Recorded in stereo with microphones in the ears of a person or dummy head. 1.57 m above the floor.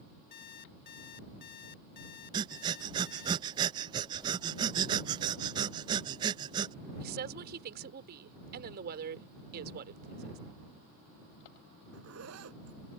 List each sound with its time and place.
0.3 s an alarm clock: 55° left (ahead or behind)
2.3 s breathing: 25° right (ahead or behind)
7.0 s a woman speaking: 55° right (ahead or behind)
11.9 s a zipper: 75° right (ahead or behind)